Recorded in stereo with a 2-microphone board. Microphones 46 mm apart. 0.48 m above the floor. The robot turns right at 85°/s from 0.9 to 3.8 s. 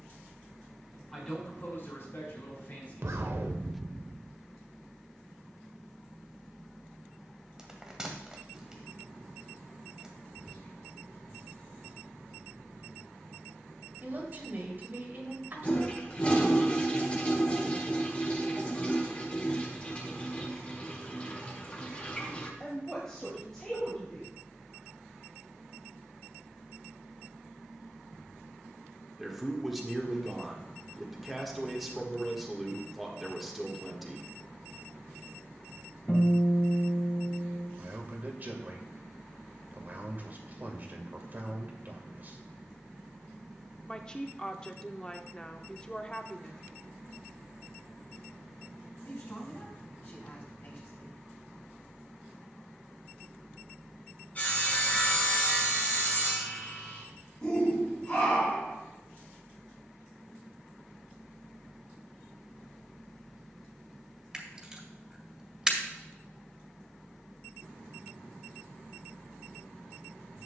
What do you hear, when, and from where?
1.1 s a man speaking: straight ahead, 4.5 m; by 3.2 s straight behind, 4.5 m
3.0 s an explosion: 105° right, 1.0 m; by 4.3 s 40° right, 1.0 m
7.6 s a bell: 15° right (ahead or behind), 1.4 m
10.3 s whispering: centre (ahead or behind), 2.5 m
14.0 s a woman speaking: 45° right (ahead or behind), 2.5 m
15.6 s a toilet flushing: 25° left (ahead or behind), 1.6 m
22.6 s a woman speaking: 10° left (ahead or behind), 1.9 m
29.2 s a man speaking: centre (ahead or behind), 1.4 m
36.1 s a guitar: 40° left (ahead or behind), 4.5 m
37.8 s a man speaking: 40° right (ahead or behind), 1.8 m
43.9 s a woman speaking: 15° left (ahead or behind), 0.7 m
49.0 s a man speaking: 50° left (ahead or behind), 3 m
54.4 s sawing: 30° left (ahead or behind), 4.5 m
57.4 s a shout: 20° left (ahead or behind), 4.5 m
64.3 s a camera shutter: 15° right (ahead or behind), 2 m